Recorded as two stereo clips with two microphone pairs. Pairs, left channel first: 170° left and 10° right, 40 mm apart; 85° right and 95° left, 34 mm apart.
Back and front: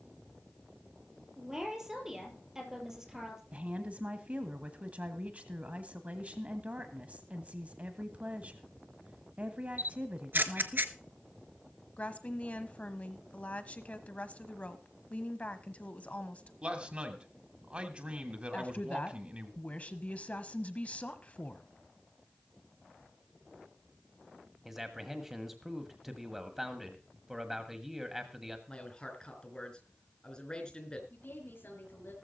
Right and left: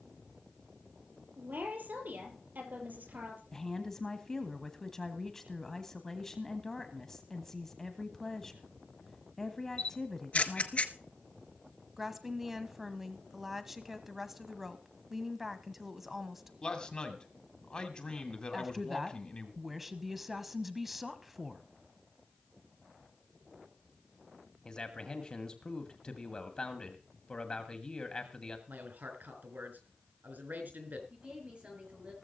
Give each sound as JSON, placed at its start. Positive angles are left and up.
{"t": 1.4, "sound": "a woman speaking", "azimuth_deg": 70, "distance_m": 4.5}
{"t": 3.5, "sound": "a woman speaking", "azimuth_deg": -15, "distance_m": 1.4}
{"t": 9.8, "sound": "a camera shutter", "azimuth_deg": -35, "distance_m": 0.8}
{"t": 12.0, "sound": "a woman speaking", "azimuth_deg": 170, "distance_m": 1.4}
{"t": 16.6, "sound": "a man speaking", "azimuth_deg": -40, "distance_m": 1.9}
{"t": 18.5, "sound": "a woman speaking", "azimuth_deg": 170, "distance_m": 1.2}
{"t": 24.6, "sound": "a man speaking", "azimuth_deg": -75, "distance_m": 1.4}
{"t": 28.7, "sound": "a man speaking", "azimuth_deg": 110, "distance_m": 4.0}
{"t": 31.1, "sound": "a woman speaking", "azimuth_deg": 150, "distance_m": 5.0}